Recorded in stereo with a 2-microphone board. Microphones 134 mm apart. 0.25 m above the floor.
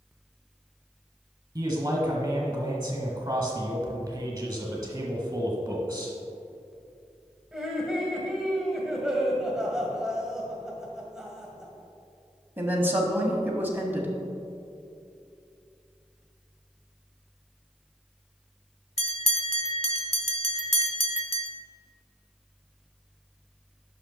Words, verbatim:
He is like a man glancing across the open pages of a table full of books. And then suddenly it was ended.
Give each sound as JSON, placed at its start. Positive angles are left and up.
{"t": 1.6, "sound": "a man speaking", "side_deg": -25, "distance_m": 1.2}
{"t": 7.5, "sound": "laughter", "side_deg": -5, "distance_m": 1.5}
{"t": 12.6, "sound": "a woman speaking", "side_deg": -15, "distance_m": 1.2}
{"t": 19.0, "sound": "a bell", "side_deg": 55, "distance_m": 0.6}